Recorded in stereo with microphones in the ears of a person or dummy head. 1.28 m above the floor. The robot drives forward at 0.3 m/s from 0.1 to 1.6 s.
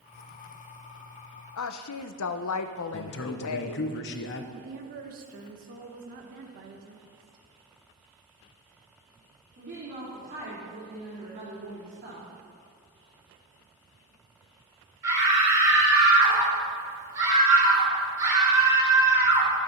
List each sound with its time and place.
1.6 s a woman speaking: 80° left, 0.6 m
2.9 s a man speaking: 55° left (ahead or behind), 0.9 m
4.5 s a woman speaking: 45° right (ahead or behind), 1.1 m
9.6 s a woman speaking: 45° right (ahead or behind), 3.5 m
15.0 s a scream: 20° right (ahead or behind), 3.5 m